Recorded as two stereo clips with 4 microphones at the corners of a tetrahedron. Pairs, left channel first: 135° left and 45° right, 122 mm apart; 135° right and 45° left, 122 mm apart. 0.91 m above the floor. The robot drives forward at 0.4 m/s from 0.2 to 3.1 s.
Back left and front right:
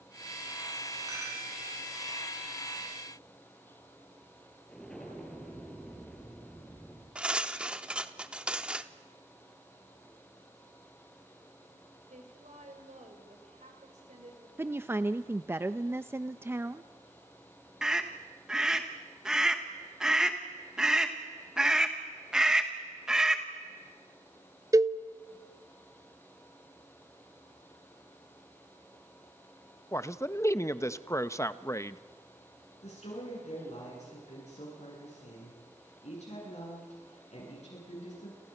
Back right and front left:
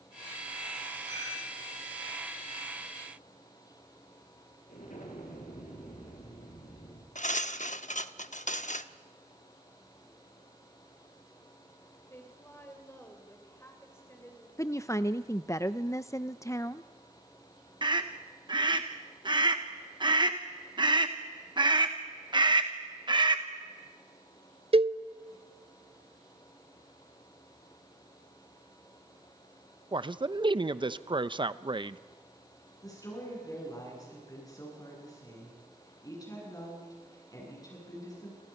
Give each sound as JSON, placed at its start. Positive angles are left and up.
{"t": 1.1, "sound": "a rattle", "azimuth_deg": -110, "distance_m": 7.5}
{"t": 4.7, "sound": "an explosion", "azimuth_deg": -140, "distance_m": 5.0}
{"t": 7.2, "sound": "cutlery clinking", "azimuth_deg": -125, "distance_m": 0.8}
{"t": 12.1, "sound": "a woman speaking", "azimuth_deg": -65, "distance_m": 4.0}
{"t": 14.6, "sound": "a woman speaking", "azimuth_deg": -90, "distance_m": 0.5}
{"t": 17.8, "sound": "a scream", "azimuth_deg": 35, "distance_m": 0.8}
{"t": 24.7, "sound": "a cowbell", "azimuth_deg": 15, "distance_m": 0.6}
{"t": 29.9, "sound": "a man speaking", "azimuth_deg": 80, "distance_m": 0.7}
{"t": 32.8, "sound": "a woman speaking", "azimuth_deg": 165, "distance_m": 9.5}